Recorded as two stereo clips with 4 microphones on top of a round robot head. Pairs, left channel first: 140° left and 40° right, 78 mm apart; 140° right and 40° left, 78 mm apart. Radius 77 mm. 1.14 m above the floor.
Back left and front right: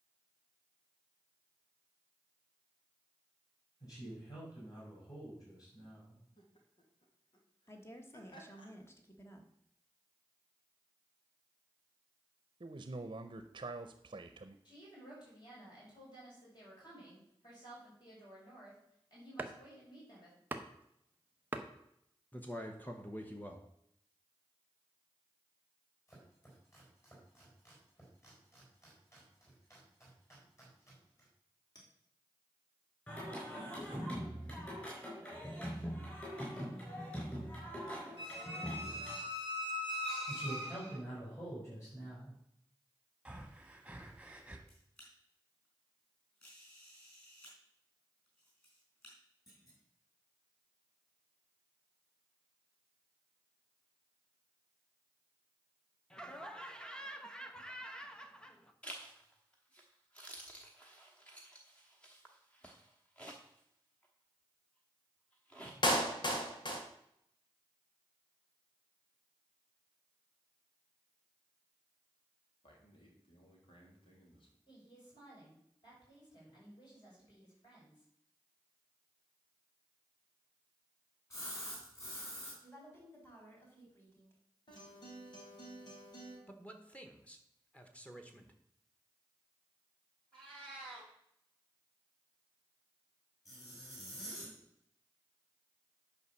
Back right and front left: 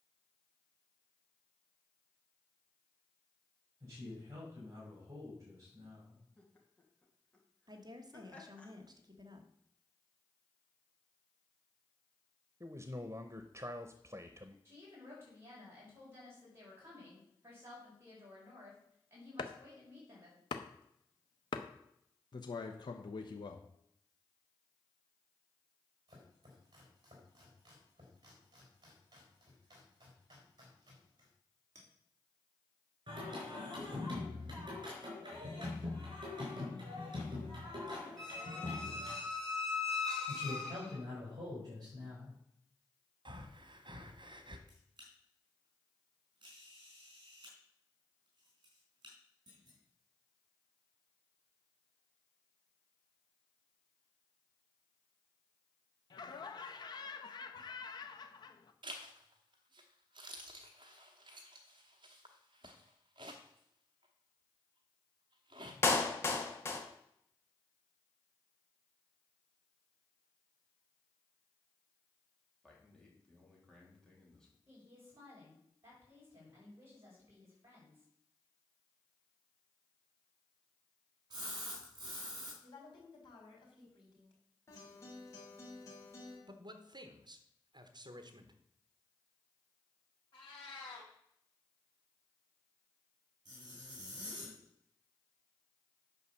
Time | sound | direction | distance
3.8 | a man speaking | 90° left | 6 m
6.4 | laughter | 145° left | 2.5 m
7.7 | a woman speaking | 75° left | 1.3 m
12.6 | a man speaking | 15° right | 0.7 m
14.7 | a woman speaking | 100° left | 6 m
19.4 | chopping | 110° right | 0.8 m
22.3 | a man speaking | 155° right | 1.0 m
26.1 | chopping | 80° left | 4 m
31.8 | a clink | 95° left | 2.5 m
33.1 | singing | 70° left | 4.5 m
38.2 | a squeak | 135° left | 3.5 m
40.3 | a man speaking | 80° left | 5.5 m
43.2 | breathing | 40° left | 1.2 m
44.7 | a camera shutter | 70° left | 4.5 m
49.5 | a clunk | 80° left | 6 m
56.1 | laughter | 145° right | 1.2 m
58.8 | a zipper | 60° left | 0.9 m
65.8 | a clap | 165° left | 1.9 m
72.6 | a man speaking | 140° left | 3 m
74.7 | a woman speaking | 100° left | 7 m
81.3 | a splash | 80° left | 4 m
82.6 | a woman speaking | 160° right | 4 m
84.7 | a guitar | 170° left | 3.5 m
86.5 | a man speaking | 65° left | 1.3 m
90.3 | a cat meowing | 145° right | 2.5 m
93.5 | a zipper | 85° left | 6.5 m